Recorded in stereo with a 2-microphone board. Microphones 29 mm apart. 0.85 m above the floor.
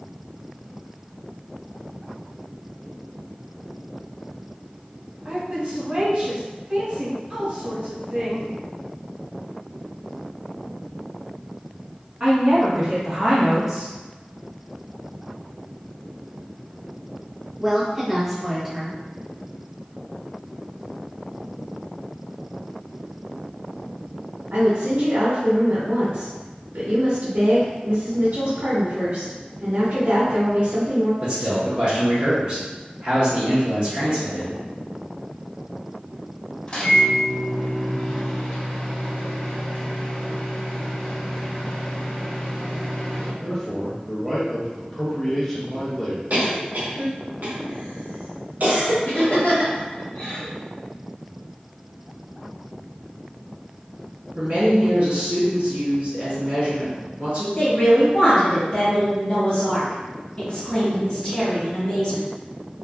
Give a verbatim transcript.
I've been so anxious, fancying all sorts of things. I never could hit the high notes. Well, and that's spoiled her. I would send you out of the room at once, but you must beg Missus Mitchell's pardon first, and after that there will be something more. But still, the question recurs. How is the influence transmitted? Therefore, the right of appropriation by labor. For many years, a student was used as a measurement. Once it- They really wanted it, that little Noah's Ark, exclaimed Miss Terry in amazement.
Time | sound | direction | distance
5.2 | a woman speaking | 40° right (ahead or behind) | 1.2 m
12.2 | a woman speaking | 10° right (ahead or behind) | 0.8 m
17.6 | a woman speaking | 10° right (ahead or behind) | 0.8 m
24.5 | a woman speaking | 60° right (ahead or behind) | 0.9 m
31.2 | a man speaking | 40° right (ahead or behind) | 0.6 m
36.7 | a microwave | 35° left (ahead or behind) | 1.3 m
43.4 | a man speaking | 10° left (ahead or behind) | 0.7 m
46.3 | a cough | 65° right (ahead or behind) | 0.9 m
49.0 | laughter | 55° left (ahead or behind) | 1.0 m
54.4 | a woman speaking | 40° right (ahead or behind) | 1.6 m
57.6 | a woman speaking | 20° left (ahead or behind) | 0.8 m